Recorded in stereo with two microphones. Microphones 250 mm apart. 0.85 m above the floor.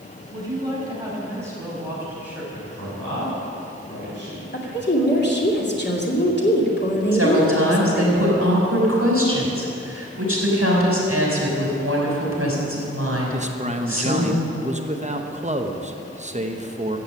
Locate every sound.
0.3 s a woman speaking: 15° right (ahead or behind), 5.5 m; by 2.4 s 5° right (ahead or behind), 4.5 m
2.5 s a man speaking: 45° left (ahead or behind), 6 m
4.5 s a woman speaking: 45° left (ahead or behind), 2.5 m
7.1 s a woman speaking: 60° right (ahead or behind), 4.5 m
13.3 s a man speaking: 30° right (ahead or behind), 0.9 m